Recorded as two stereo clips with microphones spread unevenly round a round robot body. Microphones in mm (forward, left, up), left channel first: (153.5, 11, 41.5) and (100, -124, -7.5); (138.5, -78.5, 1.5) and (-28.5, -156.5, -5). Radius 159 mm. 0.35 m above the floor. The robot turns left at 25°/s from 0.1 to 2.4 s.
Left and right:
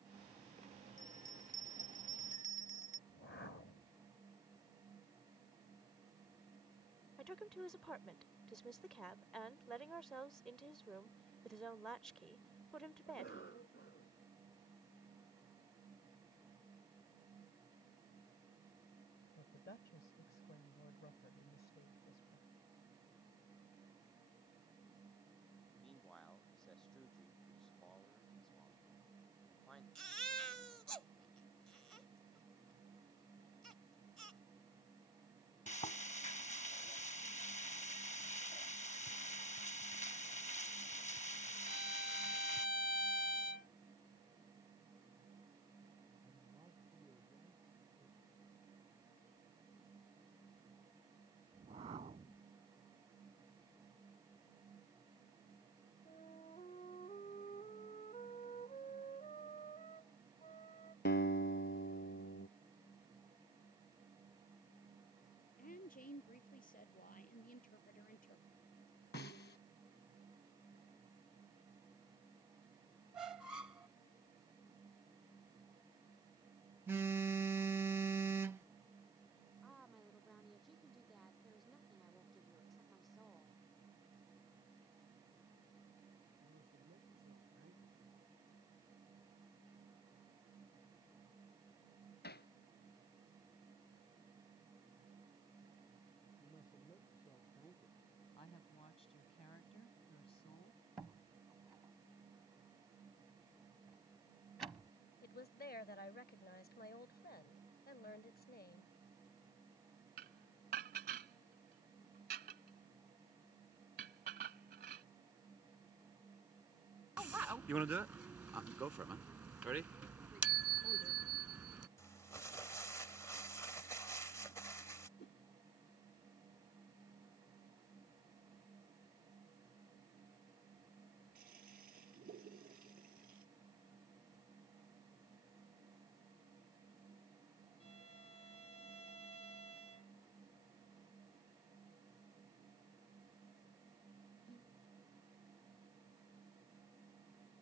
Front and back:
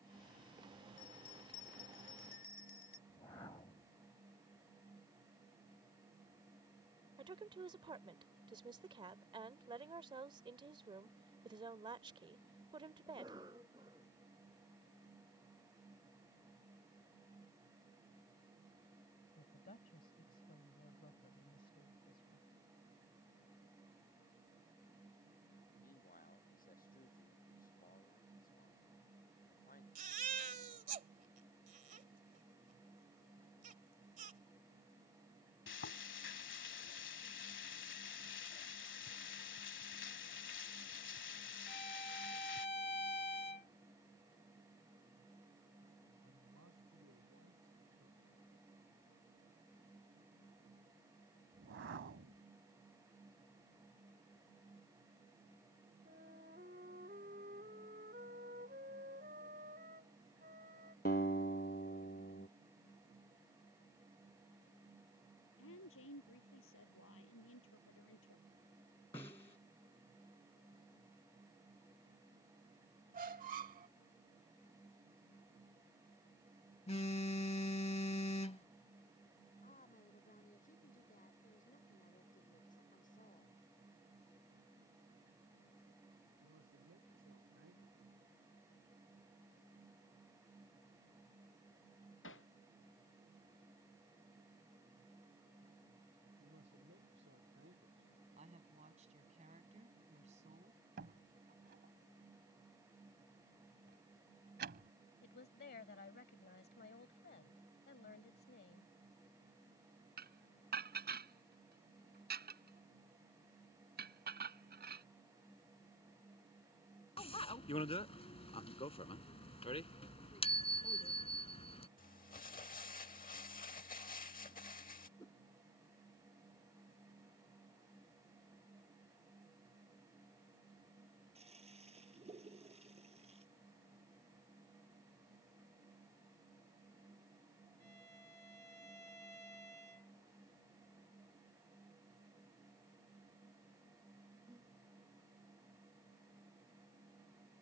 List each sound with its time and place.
1.0 s a bell: 55° left; by 3.0 s 20° left
3.1 s a whoosh: 95° left
7.2 s a woman speaking: 165° right
13.1 s a cough: 125° left
19.4 s a woman speaking: 75° left
25.8 s a man speaking: 15° right
29.9 s a baby crying: 170° left
35.7 s frying: 20° left
41.7 s a violin: 80° left
46.2 s a man speaking: 170° left
51.5 s a whoosh: straight behind
56.0 s a flute: 140° left
61.0 s a guitar: 90° left
65.6 s a woman speaking: 45° left
69.1 s a snare drum: 100° left
73.1 s a squeak: straight behind
76.9 s a phone buzzing: 35° right
79.6 s a woman speaking: 20° right
86.4 s a man speaking: 150° right
92.2 s hammering: 80° left
96.4 s a man speaking: 150° left
98.4 s a woman speaking: 145° left
101.0 s a door slam: 170° left
105.2 s a woman speaking: 60° left
110.2 s dishes clattering: 125° right
117.2 s a bicycle bell: 35° right
122.0 s crumpling: 15° right
125.2 s a whoosh: 105° left
131.3 s a toilet flushing: 100° right
137.8 s a violin: 85° left
144.5 s a snare drum: 125° left